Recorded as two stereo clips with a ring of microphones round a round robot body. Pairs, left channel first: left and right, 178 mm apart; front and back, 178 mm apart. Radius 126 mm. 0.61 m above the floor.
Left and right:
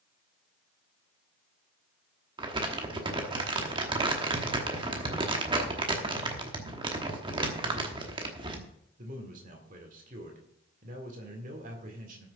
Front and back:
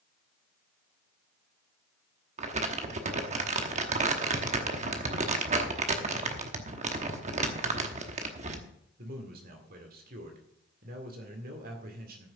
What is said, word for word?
The moon was now quite obscured, and I was under no apprehension of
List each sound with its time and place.
2.4 s crumpling: 145° right, 1.0 m
9.0 s a man speaking: 140° right, 1.8 m